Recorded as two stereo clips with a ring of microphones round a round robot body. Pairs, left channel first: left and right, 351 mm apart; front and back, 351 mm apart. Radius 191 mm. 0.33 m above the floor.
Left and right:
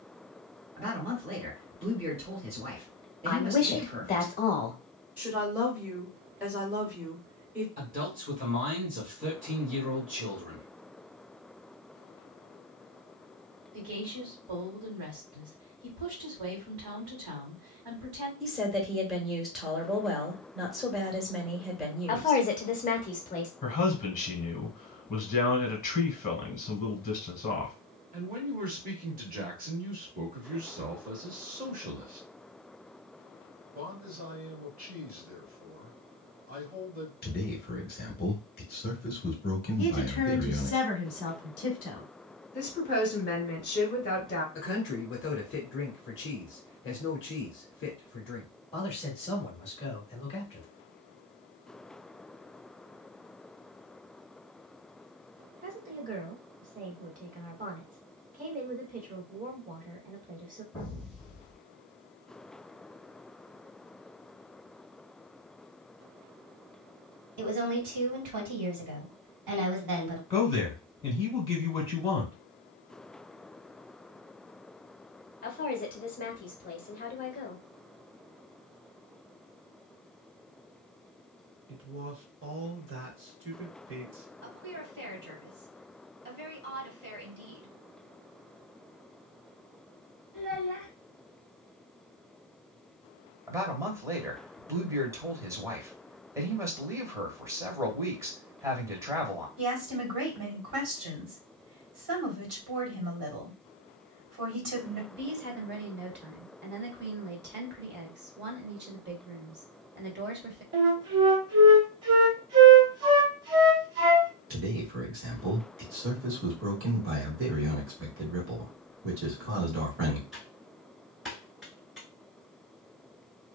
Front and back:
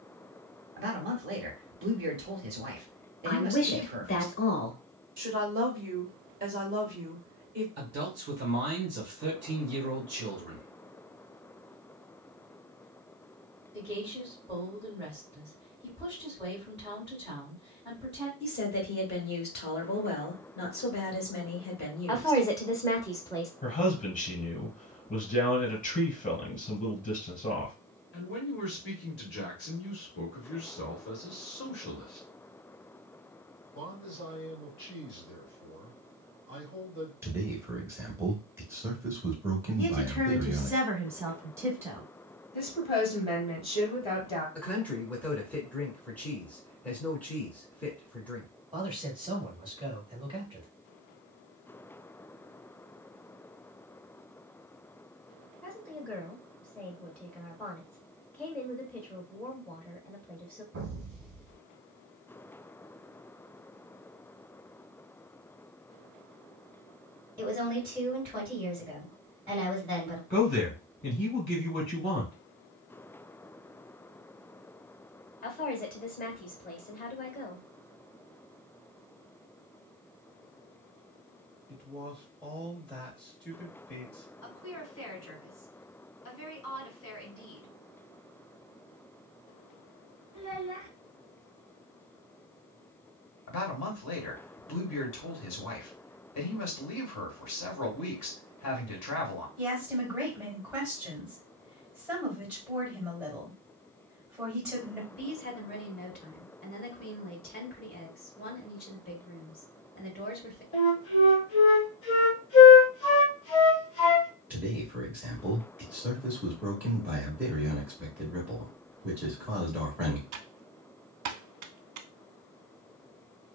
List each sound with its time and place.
0.8 s a man speaking: 150° right, 1.0 m
3.2 s a woman speaking: 35° left, 1.1 m
5.2 s a woman speaking: 170° right, 1.4 m
7.8 s a man speaking: 145° right, 1.7 m
13.7 s a woman speaking: 90° right, 1.7 m
18.4 s a woman speaking: straight ahead, 1.2 m
22.1 s a woman speaking: 65° left, 0.8 m
23.6 s a man speaking: 45° left, 1.6 m
28.1 s a man speaking: 40° right, 1.0 m
33.8 s a man speaking: 35° right, 1.8 m
37.2 s a man speaking: 105° left, 1.0 m
39.8 s a woman speaking: 100° left, 1.0 m
42.5 s a woman speaking: 55° left, 1.5 m
44.5 s a man speaking: 80° left, 1.3 m
48.7 s a man speaking: 130° left, 1.2 m
55.6 s a woman speaking: 80° right, 0.8 m
60.7 s an explosion: straight behind, 1.7 m
67.4 s a woman speaking: 100° right, 2 m
70.3 s a man speaking: 20° left, 1.5 m
75.4 s a woman speaking: 45° left, 1.2 m
81.7 s a man speaking: 85° right, 1.0 m
84.4 s a woman speaking: 35° right, 1.8 m
90.3 s a child speaking: 105° right, 1.6 m
93.5 s a man speaking: 10° right, 1.2 m
99.6 s a woman speaking: 90° right, 1.9 m
105.1 s a woman speaking: 50° right, 1.0 m
110.7 s a flute: 55° right, 1.3 m
114.5 s a man speaking: 95° right, 1.2 m
120.3 s typing on a keyboard: straight behind, 0.5 m